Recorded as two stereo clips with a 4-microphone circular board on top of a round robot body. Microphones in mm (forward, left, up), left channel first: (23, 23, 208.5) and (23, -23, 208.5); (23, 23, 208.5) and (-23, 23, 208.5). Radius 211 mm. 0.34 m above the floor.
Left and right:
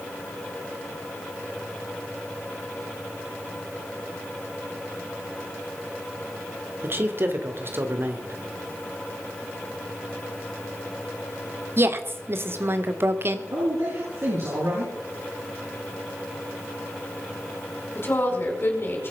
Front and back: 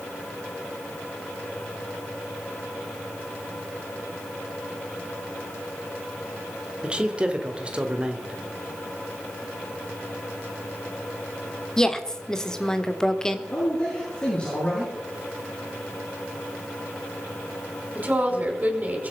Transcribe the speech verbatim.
The chief difficulty still remained. Yes, Missus Munger broke in. Oh, they got things all right. I told her, good nature.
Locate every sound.
6.8 s a man speaking: 115° right, 2.5 m
11.8 s a woman speaking: 70° right, 1.7 m
13.5 s a man speaking: 65° right, 7.5 m
17.9 s a woman speaking: 130° left, 5.5 m